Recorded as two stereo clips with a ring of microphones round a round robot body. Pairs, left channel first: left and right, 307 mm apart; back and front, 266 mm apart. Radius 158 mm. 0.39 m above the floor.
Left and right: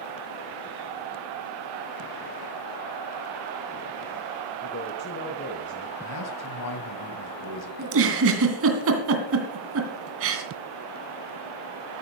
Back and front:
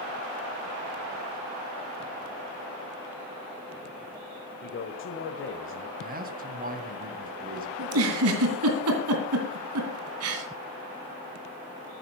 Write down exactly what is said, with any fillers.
Go two more days. I asked him why he didn't.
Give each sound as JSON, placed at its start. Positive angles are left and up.
{"t": 4.6, "sound": "a man speaking", "azimuth_deg": 145, "distance_m": 1.5}
{"t": 6.0, "sound": "a man speaking", "azimuth_deg": 55, "distance_m": 3.0}
{"t": 7.8, "sound": "a giggle", "azimuth_deg": -45, "distance_m": 2.5}